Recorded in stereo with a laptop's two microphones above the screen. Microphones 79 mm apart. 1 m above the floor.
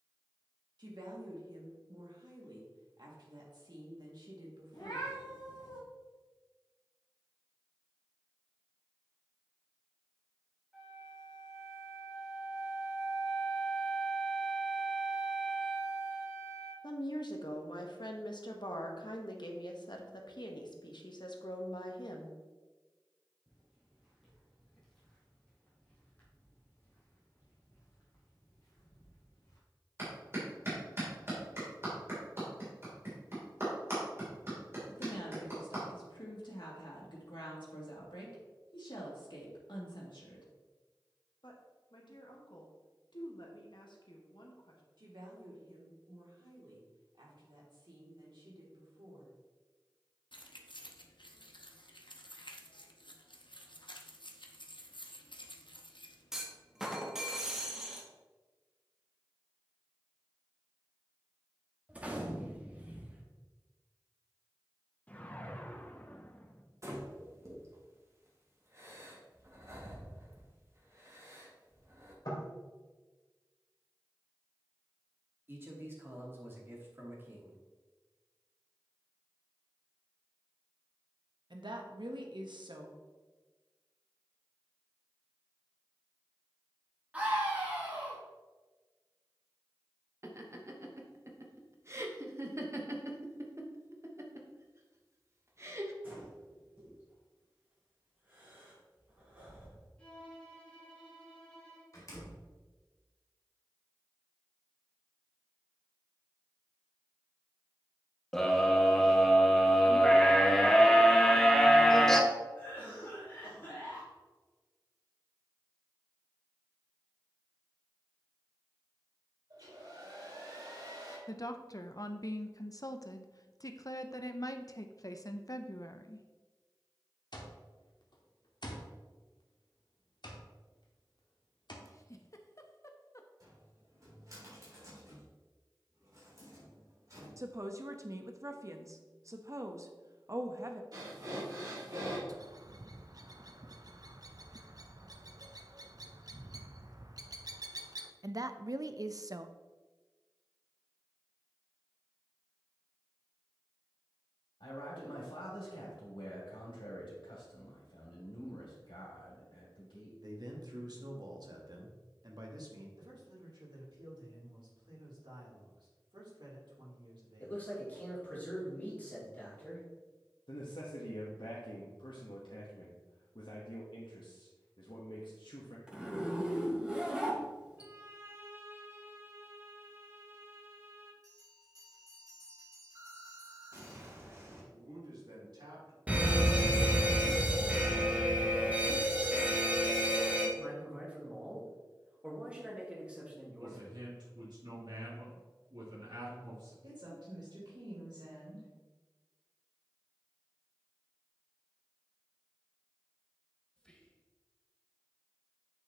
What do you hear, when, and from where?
0.8 s a woman speaking: 60° right (ahead or behind), 2 m
4.7 s a cat meowing: 65° left (ahead or behind), 2.5 m
10.7 s a flute: centre (ahead or behind), 3 m
16.8 s a woman speaking: 70° left (ahead or behind), 1.0 m
23.5 s footsteps: 10° right (ahead or behind), 2.5 m; by 29.6 s 55° left (ahead or behind), 3.5 m
30.0 s a clap: 30° right (ahead or behind), 3 m
34.9 s a woman speaking: 70° left (ahead or behind), 2.5 m
41.4 s a woman speaking: 70° left (ahead or behind), 1.4 m
45.0 s a woman speaking: 70° right (ahead or behind), 2.5 m
50.3 s keys jangling: 80° left, 0.8 m
56.3 s a clunk: 5° right (ahead or behind), 0.8 m
61.9 s a gunshot: 20° right (ahead or behind), 1.6 m
65.1 s a whoosh: 20° left (ahead or behind), 0.6 m
66.8 s breathing: 40° right (ahead or behind), 1.7 m
72.2 s knocking: 55° left (ahead or behind), 2.5 m
75.5 s a man speaking: 30° right (ahead or behind), 2.5 m
81.5 s a woman speaking: 70° right (ahead or behind), 1.1 m
87.1 s a scream: 15° right (ahead or behind), 3 m
90.2 s laughter: 35° right (ahead or behind), 1.0 m
96.0 s breathing: 25° right (ahead or behind), 3.5 m
100.0 s a violin: 20° left (ahead or behind), 3 m
101.9 s a door slam: 45° left (ahead or behind), 1.7 m
108.3 s a scream: 5° left (ahead or behind), 1.5 m
112.5 s a cough: 30° left (ahead or behind), 2.5 m
119.5 s a hair dryer: 60° right (ahead or behind), 3.5 m
121.3 s a woman speaking: 50° left (ahead or behind), 0.6 m
127.3 s an alarm clock: 70° left (ahead or behind), 1.1 m
131.8 s a giggle: 40° left (ahead or behind), 0.8 m
133.4 s a cupboard door: 45° right (ahead or behind), 3 m
137.4 s a woman speaking: 40° right (ahead or behind), 1.0 m
140.9 s breathing: 50° right (ahead or behind), 2.5 m
142.3 s a bird: 50° right (ahead or behind), 0.6 m
148.2 s a woman speaking: 50° right (ahead or behind), 0.5 m
154.6 s a man speaking: 85° left, 3 m
160.2 s a man speaking: 55° right (ahead or behind), 1.2 m
163.0 s a man speaking: 75° right (ahead or behind), 3 m
167.4 s a man speaking: 25° left (ahead or behind), 3 m
170.5 s a man speaking: 75° left (ahead or behind), 1.1 m
175.9 s a zipper: 10° right (ahead or behind), 2.5 m
177.8 s a violin: 35° right (ahead or behind), 1.3 m
181.2 s a bell: 50° right (ahead or behind), 3.5 m
182.9 s an explosion: 40° right (ahead or behind), 2.5 m
184.7 s a man speaking: 60° right (ahead or behind), 3.5 m
186.1 s a fire alarm: 15° right (ahead or behind), 1.3 m
190.6 s a man speaking: 15° right (ahead or behind), 1.5 m
193.6 s a man speaking: 70° right (ahead or behind), 2.5 m
196.8 s a woman speaking: 70° right (ahead or behind), 3 m
203.8 s whispering: 10° left (ahead or behind), 1.4 m